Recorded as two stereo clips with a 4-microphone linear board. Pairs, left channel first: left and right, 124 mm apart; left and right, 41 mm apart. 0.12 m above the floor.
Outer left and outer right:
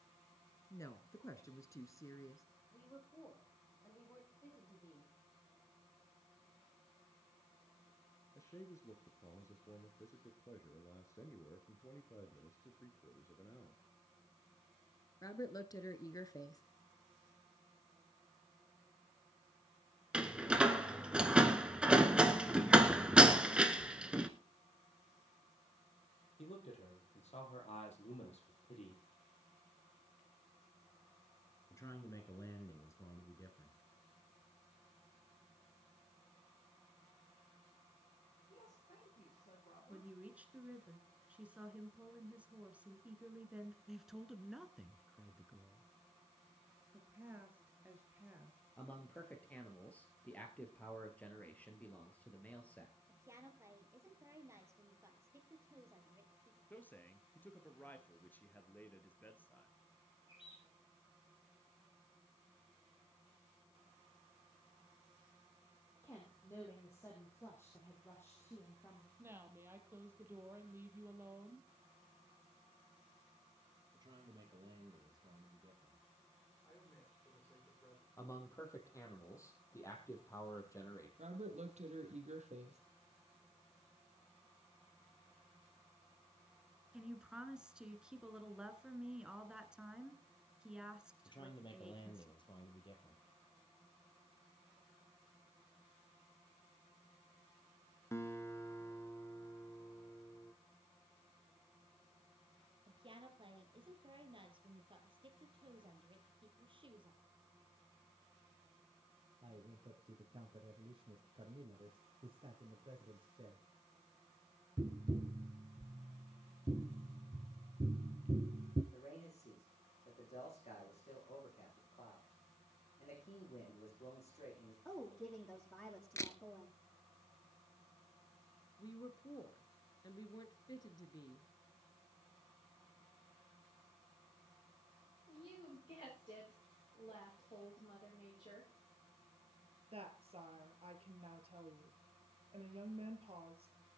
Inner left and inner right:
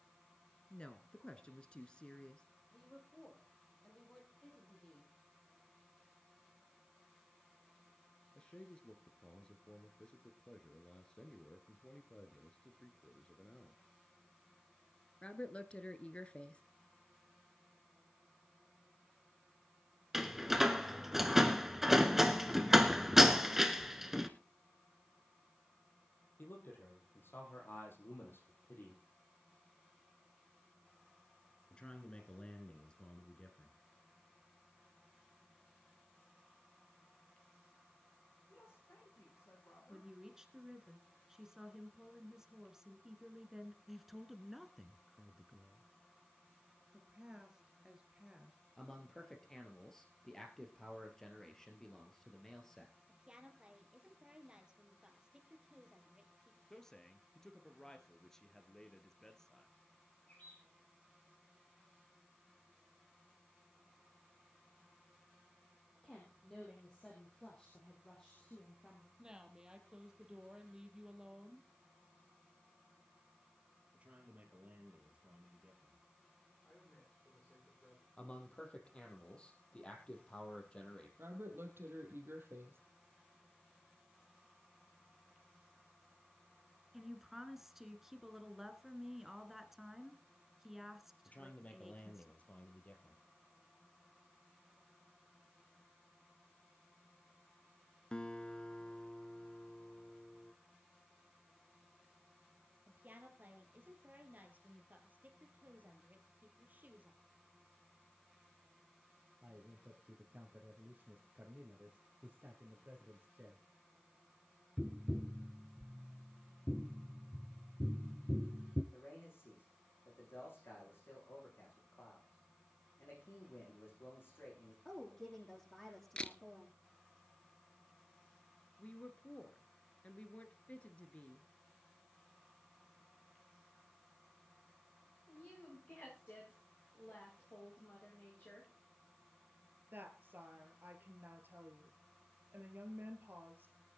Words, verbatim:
No, the question was too serious. We were poor, and we weren't fitted to be. A shave is looked upon as a form of physical pleasure and lasts anywhere from twenty-five minutes to three quarters of an hour. Robert looked at her eager face. He looked at her and saw her eyes luminous with pity. I'm trying to make a landing. It's going to be different. Yes, thank you, said Robert. When he reached the river, she saw him pull in his horse and eagerly bend. They've told him nothing, cried the girl. The past as past. Among perfect animals, the active power of generation belongs to the male sex. Piano playing isn't very nice when you've got six or twos on your wrist. So saying, he took up a rifle which he had laid at his bedside. Kent, noting the sudden flush that had rushed to and from. Now, may I close the door and leave you alone? We're trying to make a landing. It's going to be different. I omit for the sake of brevity. Among perfect animals, the active power of generation. Robert looked at her eager face. Can you promise to keep a little love for me all that time? He asked. I'm trying to make a landing. It's going to be different. Piano playing isn't very nice when you've got six or toes under it to keep your shoes on. I went up to the counter-revolutionist communist who sat in the president's chair. The rain had ceased, but the dull sky was still overcast with clouds, and a keen wind was blowing straight in his... Oh, giving those violets to that boy. We were poor, and we weren't fitted to be. You guessed it, laughed Old Mother Nature. That, sire, I can now tell you. And the young man paused,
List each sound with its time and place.
0.7 s a woman speaking: 25° left (ahead or behind), 1.2 m
2.7 s a woman speaking: 25° left (ahead or behind), 4.5 m
8.3 s a man speaking: 25° left (ahead or behind), 1.4 m
15.2 s a woman speaking: 30° left (ahead or behind), 1.3 m
20.1 s a door slam: 10° right (ahead or behind), 1.2 m
26.4 s a man speaking: 60° left (ahead or behind), 4.5 m
31.7 s a man speaking: 25° left (ahead or behind), 1.6 m
38.5 s a woman speaking: 75° left (ahead or behind), 6.5 m
39.9 s a woman speaking: 10° right (ahead or behind), 1.5 m
43.9 s a man speaking: 5° right (ahead or behind), 1.1 m
46.9 s a woman speaking: 15° right (ahead or behind), 2.5 m
48.8 s a man speaking: 15° left (ahead or behind), 2.5 m
53.1 s a woman speaking: 20° right (ahead or behind), 3 m
56.7 s a man speaking: 15° left (ahead or behind), 1.6 m
60.3 s a bird: 40° left (ahead or behind), 9 m
66.0 s a woman speaking: 20° left (ahead or behind), 3.5 m
69.2 s a woman speaking: 20° right (ahead or behind), 2.5 m
73.9 s a man speaking: 35° right (ahead or behind), 3.5 m
76.6 s a man speaking: 20° left (ahead or behind), 9 m
78.2 s a man speaking: 25° left (ahead or behind), 3.5 m
81.2 s a woman speaking: 65° right (ahead or behind), 3 m
86.9 s a woman speaking: 5° right (ahead or behind), 1.3 m
91.2 s a man speaking: 40° left (ahead or behind), 2.5 m
98.1 s a guitar: 20° left (ahead or behind), 0.8 m
102.9 s a woman speaking: 40° right (ahead or behind), 2.5 m
109.4 s a man speaking: 45° right (ahead or behind), 2.5 m
114.8 s tapping: 30° right (ahead or behind), 0.8 m
118.9 s a man speaking: 60° left (ahead or behind), 9 m
124.8 s a woman speaking: 10° left (ahead or behind), 5.5 m
126.2 s a camera shutter: 25° left (ahead or behind), 0.6 m
128.8 s a woman speaking: 35° left (ahead or behind), 1.3 m
135.3 s a woman speaking: 45° left (ahead or behind), 8.5 m
139.9 s a woman speaking: 50° right (ahead or behind), 2.5 m